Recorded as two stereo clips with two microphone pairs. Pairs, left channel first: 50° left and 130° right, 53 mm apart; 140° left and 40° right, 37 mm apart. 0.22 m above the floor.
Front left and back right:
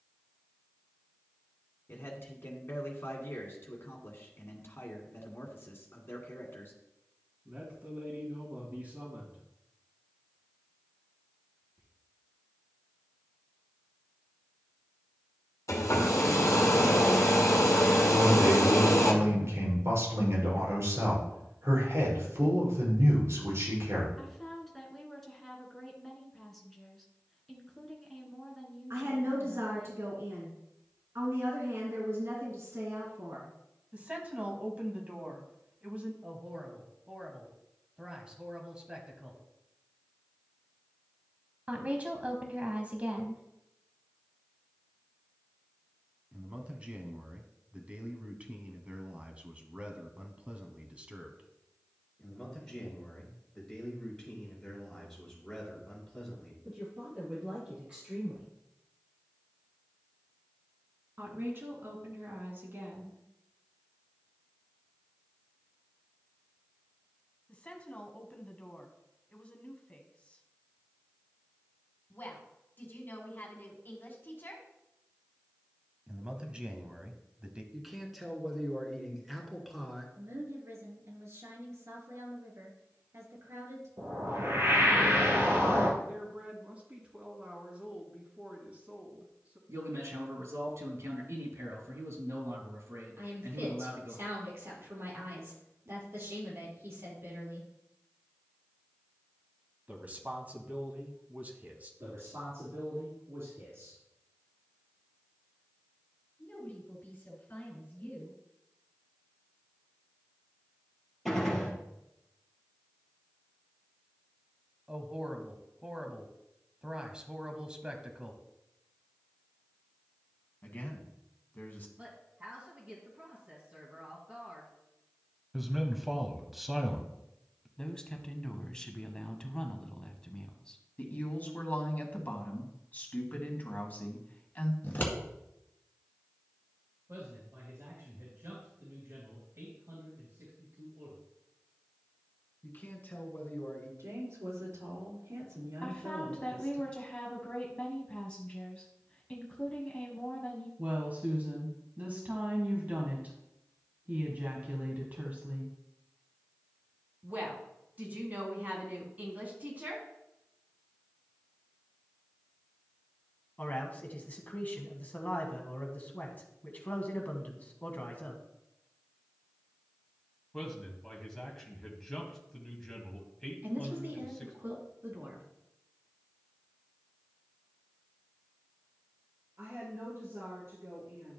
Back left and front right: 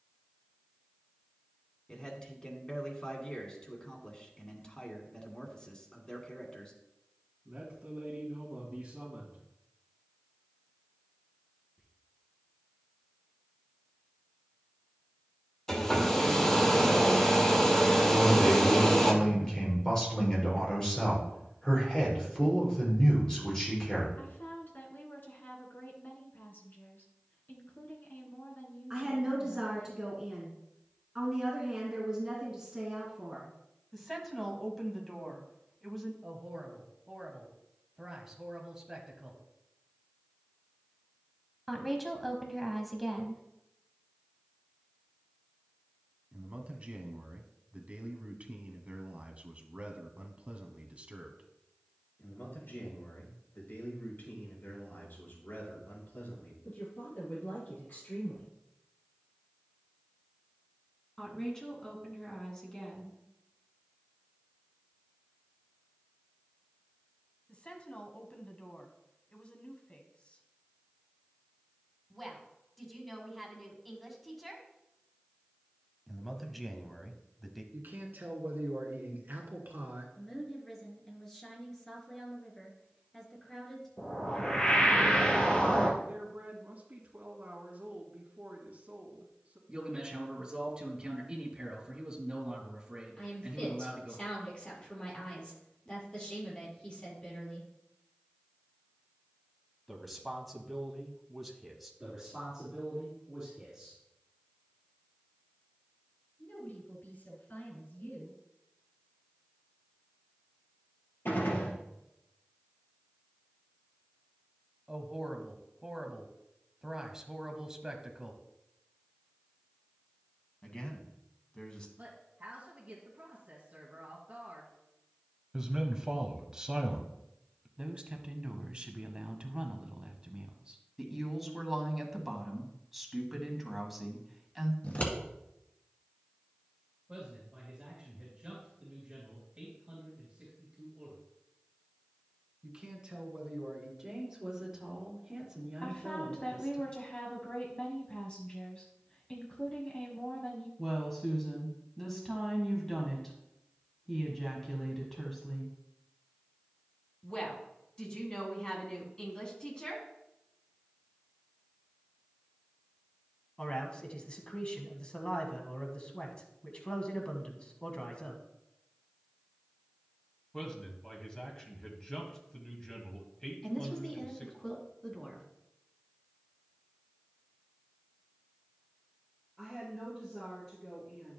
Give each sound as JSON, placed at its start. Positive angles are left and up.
{"t": 1.9, "sound": "a man speaking", "azimuth_deg": 80, "distance_m": 2.0}
{"t": 7.5, "sound": "a man speaking", "azimuth_deg": -95, "distance_m": 2.0}
{"t": 11.8, "sound": "whispering", "azimuth_deg": -100, "distance_m": 1.8}
{"t": 15.7, "sound": "a hair dryer", "azimuth_deg": 60, "distance_m": 1.5}
{"t": 18.1, "sound": "a man speaking", "azimuth_deg": -155, "distance_m": 5.0}
{"t": 24.2, "sound": "a woman speaking", "azimuth_deg": 135, "distance_m": 2.0}
{"t": 28.9, "sound": "a woman speaking", "azimuth_deg": -115, "distance_m": 2.5}
{"t": 33.9, "sound": "a woman speaking", "azimuth_deg": -140, "distance_m": 1.7}
{"t": 36.2, "sound": "a man speaking", "azimuth_deg": -95, "distance_m": 1.3}
{"t": 41.7, "sound": "a woman speaking", "azimuth_deg": -135, "distance_m": 1.0}
{"t": 46.3, "sound": "a man speaking", "azimuth_deg": -75, "distance_m": 1.3}
{"t": 52.2, "sound": "a man speaking", "azimuth_deg": 130, "distance_m": 4.0}
{"t": 56.6, "sound": "a woman speaking", "azimuth_deg": 170, "distance_m": 4.0}
{"t": 61.2, "sound": "a woman speaking", "azimuth_deg": -155, "distance_m": 2.5}
{"t": 67.5, "sound": "a woman speaking", "azimuth_deg": 100, "distance_m": 1.3}
{"t": 72.1, "sound": "a woman speaking", "azimuth_deg": 50, "distance_m": 2.0}
{"t": 76.1, "sound": "a man speaking", "azimuth_deg": -135, "distance_m": 1.0}
{"t": 77.7, "sound": "a man speaking", "azimuth_deg": -45, "distance_m": 2.0}
{"t": 80.2, "sound": "a woman speaking", "azimuth_deg": -145, "distance_m": 3.0}
{"t": 84.0, "sound": "a whoosh", "azimuth_deg": -165, "distance_m": 2.0}
{"t": 86.0, "sound": "a woman speaking", "azimuth_deg": -75, "distance_m": 2.0}
{"t": 89.7, "sound": "a man speaking", "azimuth_deg": -110, "distance_m": 3.5}
{"t": 93.2, "sound": "a woman speaking", "azimuth_deg": -165, "distance_m": 5.0}
{"t": 99.9, "sound": "a man speaking", "azimuth_deg": -130, "distance_m": 1.6}
{"t": 102.0, "sound": "a man speaking", "azimuth_deg": -125, "distance_m": 3.5}
{"t": 106.4, "sound": "a woman speaking", "azimuth_deg": 105, "distance_m": 5.0}
{"t": 111.2, "sound": "a gunshot", "azimuth_deg": 135, "distance_m": 3.5}
{"t": 114.9, "sound": "a man speaking", "azimuth_deg": -85, "distance_m": 1.0}
{"t": 120.6, "sound": "a man speaking", "azimuth_deg": 90, "distance_m": 1.6}
{"t": 122.0, "sound": "a woman speaking", "azimuth_deg": -75, "distance_m": 1.9}
{"t": 125.5, "sound": "a man speaking", "azimuth_deg": -50, "distance_m": 0.9}
{"t": 127.8, "sound": "a man speaking", "azimuth_deg": -15, "distance_m": 1.1}
{"t": 131.0, "sound": "a woman speaking", "azimuth_deg": 35, "distance_m": 1.5}
{"t": 134.8, "sound": "scissors", "azimuth_deg": 100, "distance_m": 2.0}
{"t": 137.1, "sound": "a man speaking", "azimuth_deg": -105, "distance_m": 3.0}
{"t": 142.6, "sound": "a man speaking", "azimuth_deg": 10, "distance_m": 1.9}
{"t": 144.0, "sound": "a woman speaking", "azimuth_deg": -120, "distance_m": 3.5}
{"t": 145.8, "sound": "a woman speaking", "azimuth_deg": 105, "distance_m": 1.2}
{"t": 150.8, "sound": "a woman speaking", "azimuth_deg": -145, "distance_m": 1.4}
{"t": 157.2, "sound": "a woman speaking", "azimuth_deg": -165, "distance_m": 2.5}
{"t": 163.6, "sound": "a man speaking", "azimuth_deg": 90, "distance_m": 1.5}
{"t": 170.5, "sound": "a man speaking", "azimuth_deg": 120, "distance_m": 1.5}
{"t": 173.6, "sound": "a woman speaking", "azimuth_deg": -155, "distance_m": 2.5}
{"t": 179.6, "sound": "a woman speaking", "azimuth_deg": -150, "distance_m": 3.0}